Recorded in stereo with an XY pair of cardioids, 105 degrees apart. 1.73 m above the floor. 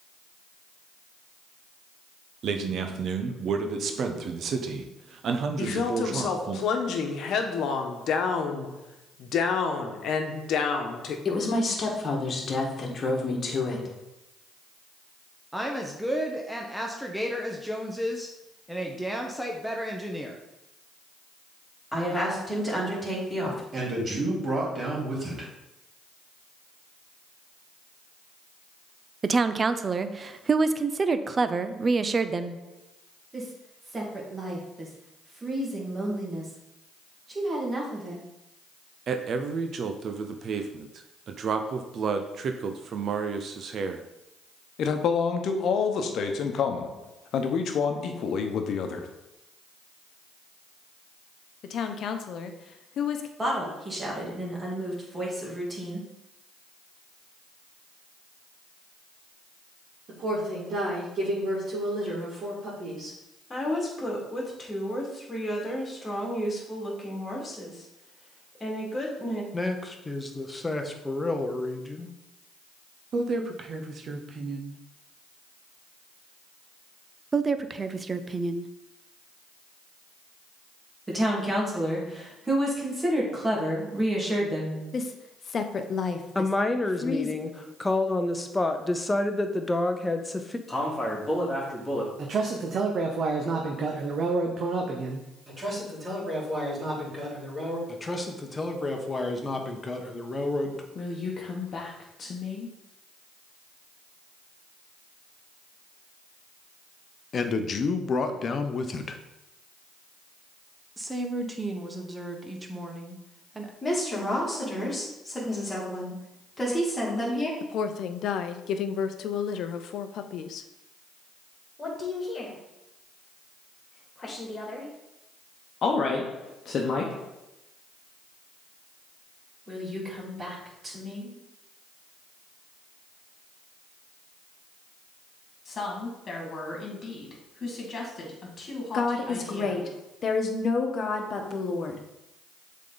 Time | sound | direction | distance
2.4 | a man speaking | 60° right | 0.9 m
5.6 | a woman speaking | 70° left | 1.1 m
11.2 | a woman speaking | 40° left | 1.6 m
15.5 | a woman speaking | straight ahead | 0.9 m
21.9 | a woman speaking | 5° left | 3.5 m
23.7 | a man speaking | 30° right | 3 m
29.2 | a woman speaking | 35° right | 0.5 m
33.3 | a woman speaking | 20° right | 2 m
39.1 | a man speaking | 55° right | 0.6 m
44.8 | a man speaking | 65° left | 0.9 m
51.6 | a woman speaking | 65° left | 0.8 m
53.4 | a woman speaking | 20° right | 2.5 m
60.1 | a woman speaking | 55° right | 2 m
63.5 | a woman speaking | 20° left | 2.5 m
69.5 | a man speaking | 10° left | 1.0 m
73.1 | a woman speaking | 50° right | 1.0 m
77.3 | a woman speaking | 25° right | 0.6 m
81.1 | a woman speaking | 20° right | 2 m
84.9 | a woman speaking | 40° left | 0.8 m
86.3 | a woman speaking | 15° left | 0.7 m
90.7 | a man speaking | 15° left | 2.5 m
92.2 | a man speaking | 50° right | 0.8 m
95.5 | a man speaking | 25° right | 3.5 m
97.9 | a man speaking | 20° left | 1.1 m
101.0 | a woman speaking | 45° left | 1.0 m
107.3 | a man speaking | 45° left | 0.8 m
111.0 | a woman speaking | 20° right | 1.1 m
113.8 | a woman speaking | 15° left | 2.5 m
117.6 | a woman speaking | 65° left | 0.6 m
121.8 | a woman speaking | 25° left | 2.5 m
125.8 | a woman speaking | 50° left | 1.0 m
129.7 | a woman speaking | 25° right | 3.5 m
135.7 | a woman speaking | 35° left | 2 m
138.9 | a woman speaking | 50° left | 1.2 m